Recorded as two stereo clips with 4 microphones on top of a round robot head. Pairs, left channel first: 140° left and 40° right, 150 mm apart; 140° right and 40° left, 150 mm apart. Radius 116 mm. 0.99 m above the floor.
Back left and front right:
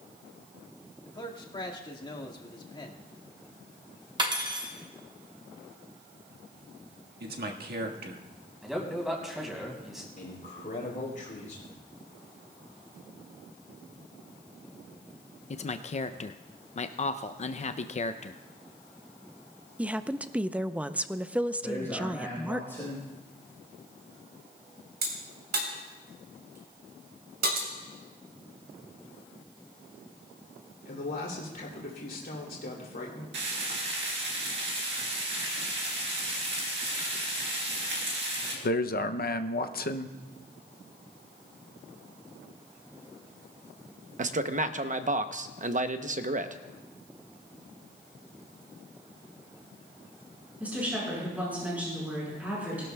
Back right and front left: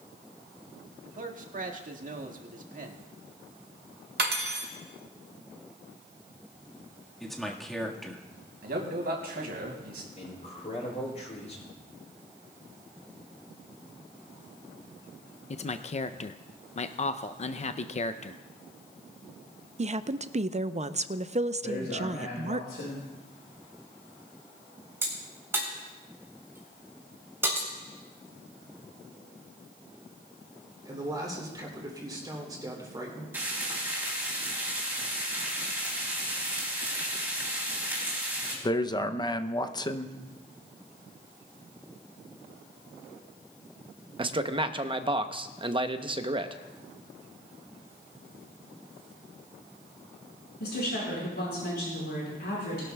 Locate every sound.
1.1 s a man speaking: 75° left, 1.8 m
4.2 s cutlery clinking: 20° left, 1.1 m
7.2 s a man speaking: 50° right, 1.7 m
8.6 s a man speaking: 45° left, 3.5 m
10.2 s a man speaking: 175° left, 4.5 m
15.5 s a man speaking: straight behind, 0.5 m
19.8 s a woman speaking: 35° left, 0.6 m
21.6 s a man speaking: 145° right, 4.5 m
25.0 s a crack: 35° right, 4 m
30.9 s a woman speaking: 110° left, 2.5 m
33.3 s frying: 35° right, 3 m
38.6 s a man speaking: 160° left, 0.6 m
44.2 s a man speaking: 10° right, 0.8 m
50.6 s a woman speaking: 120° right, 7 m